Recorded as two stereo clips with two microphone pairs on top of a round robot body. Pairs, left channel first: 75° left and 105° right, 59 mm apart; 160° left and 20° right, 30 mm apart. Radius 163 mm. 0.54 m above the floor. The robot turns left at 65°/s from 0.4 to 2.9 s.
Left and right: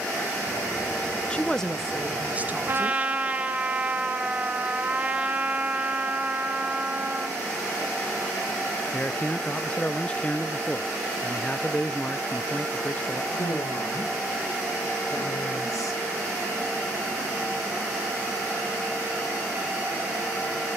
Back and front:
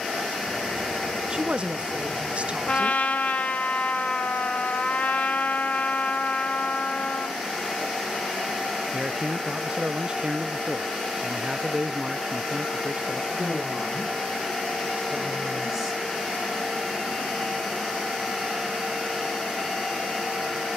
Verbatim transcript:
She wasn't afraid of Miss Thompson. King caught with our winch cairn of the forest, and half a day's march from the point to take the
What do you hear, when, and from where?
1.3 s a woman speaking: 30° left, 1.2 m; by 3.0 s 75° right, 1.2 m
2.7 s a trumpet: 155° right, 1.5 m; by 7.4 s 170° right, 1.5 m
8.9 s a man speaking: 30° left, 0.7 m
13.3 s a woman speaking: 65° left, 9 m